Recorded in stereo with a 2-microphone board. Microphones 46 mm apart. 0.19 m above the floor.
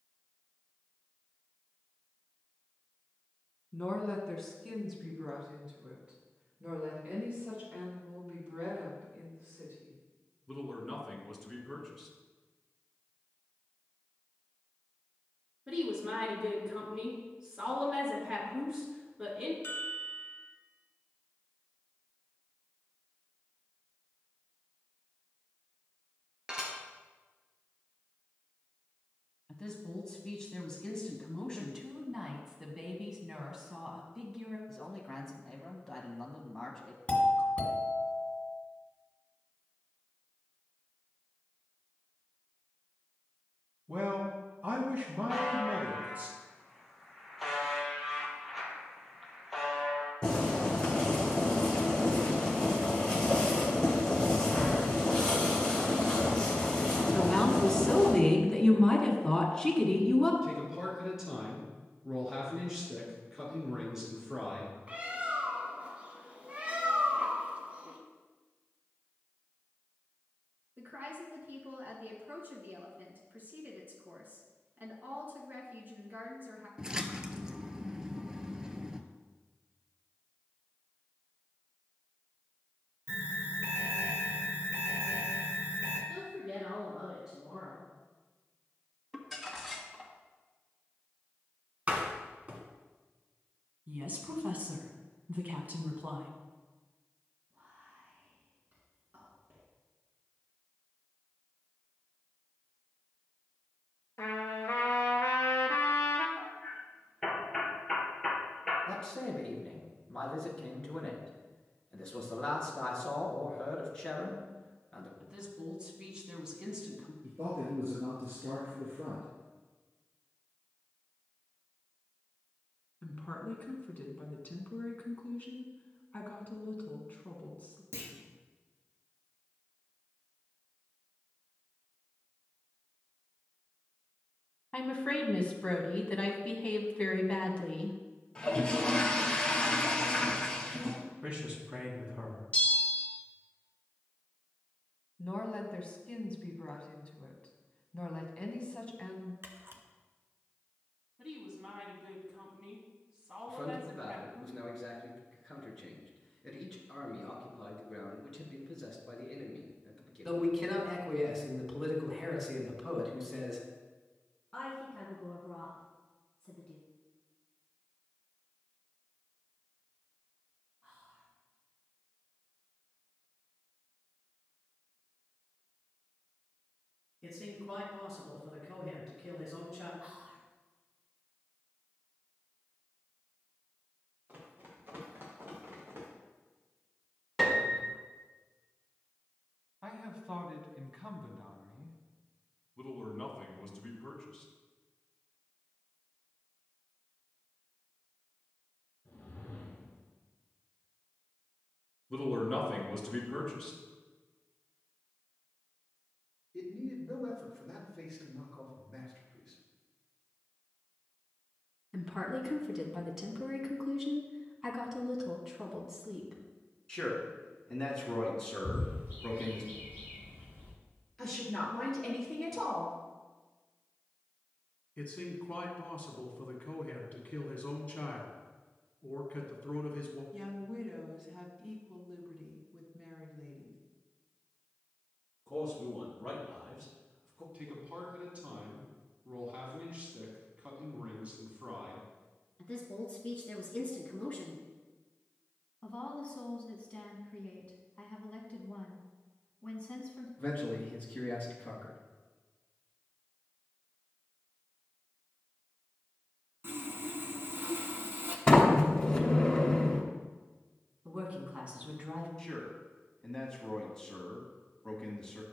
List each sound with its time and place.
3.7 s a woman speaking: 30° left (ahead or behind), 1.5 m; by 9.9 s 35° right (ahead or behind), 6 m
10.5 s a man speaking: centre (ahead or behind), 1.9 m
15.7 s a woman speaking: 15° right (ahead or behind), 3 m
19.6 s a chime: 55° left (ahead or behind), 0.6 m
26.5 s dishes clattering: 20° right (ahead or behind), 2 m
29.5 s a woman speaking: 15° left (ahead or behind), 1.1 m
31.6 s a woman speaking: 5° right (ahead or behind), 1.1 m
34.7 s a man speaking: centre (ahead or behind), 1.3 m
37.1 s a doorbell: 30° left (ahead or behind), 2 m
43.9 s a man speaking: 35° right (ahead or behind), 1.5 m
45.3 s a buzzer: centre (ahead or behind), 1.9 m
50.2 s boiling: 20° left (ahead or behind), 3 m
57.1 s a woman speaking: 15° left (ahead or behind), 1.5 m
60.4 s a man speaking: 10° right (ahead or behind), 3 m
64.9 s a bird: 30° right (ahead or behind), 1.1 m
70.8 s a woman speaking: 40° right (ahead or behind), 2 m
76.8 s a splash: 15° right (ahead or behind), 0.6 m
83.1 s an alarm: 50° right (ahead or behind), 2.5 m
86.1 s a woman speaking: 15° right (ahead or behind), 3 m
89.1 s crumpling: centre (ahead or behind), 1.6 m
91.9 s a door slam: 30° right (ahead or behind), 1.4 m
93.9 s a woman speaking: 35° right (ahead or behind), 1.2 m
97.5 s whispering: 40° right (ahead or behind), 2.5 m
104.2 s a trumpet: 75° left (ahead or behind), 1.1 m
106.4 s hammering: 10° left (ahead or behind), 2.5 m
108.9 s a man speaking: 15° left (ahead or behind), 2.5 m
115.2 s a woman speaking: 20° right (ahead or behind), 1.7 m
117.2 s a man speaking: 70° right (ahead or behind), 3 m
123.0 s a woman speaking: 35° left (ahead or behind), 1.5 m
127.9 s a clunk: 70° right (ahead or behind), 1.7 m
134.7 s a woman speaking: 25° left (ahead or behind), 1.1 m
138.3 s a toilet flushing: 20° left (ahead or behind), 1.2 m
141.2 s a man speaking: 25° right (ahead or behind), 2 m
142.5 s a bell: 30° left (ahead or behind), 0.8 m
145.2 s a woman speaking: 25° left (ahead or behind), 1.0 m
149.4 s a camera shutter: 60° right (ahead or behind), 0.9 m
151.2 s a woman speaking: 15° right (ahead or behind), 1.7 m
153.5 s a man speaking: 10° left (ahead or behind), 2.5 m
160.2 s a man speaking: 10° right (ahead or behind), 1.9 m
164.5 s a woman speaking: 15° left (ahead or behind), 1.7 m
170.8 s whispering: 30° right (ahead or behind), 3.5 m
177.2 s a man speaking: centre (ahead or behind), 2.5 m
180.0 s whispering: 25° right (ahead or behind), 1.2 m
184.3 s running footsteps: 35° right (ahead or behind), 3 m; by 186.1 s 55° right (ahead or behind), 3 m
187.4 s a piano: 5° right (ahead or behind), 1.3 m
189.8 s a man speaking: 20° right (ahead or behind), 1.0 m
192.8 s a man speaking: 15° left (ahead or behind), 1.8 m
199.1 s a whoosh: 45° left (ahead or behind), 1.3 m
202.1 s a man speaking: 10° left (ahead or behind), 2.5 m
206.5 s a man speaking: 5° left (ahead or behind), 3.5 m
211.9 s a woman speaking: 10° right (ahead or behind), 1.6 m
216.9 s a man speaking: 15° left (ahead or behind), 2.5 m
218.6 s a bird: 45° right (ahead or behind), 3 m
221.2 s a woman speaking: 5° left (ahead or behind), 3.5 m
225.0 s a man speaking: 30° left (ahead or behind), 1.5 m
230.3 s a woman speaking: 15° right (ahead or behind), 1.7 m
235.5 s a man speaking: 5° left (ahead or behind), 3.5 m
237.5 s a man speaking: 30° right (ahead or behind), 1.7 m
242.6 s a woman speaking: 25° left (ahead or behind), 2.5 m
245.8 s a woman speaking: 30° left (ahead or behind), 1.6 m
250.4 s a man speaking: 30° left (ahead or behind), 2.5 m
256.6 s sawing: 55° right (ahead or behind), 0.8 m
258.5 s a sliding door: 20° left (ahead or behind), 1.5 m
261.1 s a woman speaking: 25° right (ahead or behind), 1.9 m
262.4 s a man speaking: 15° left (ahead or behind), 1.6 m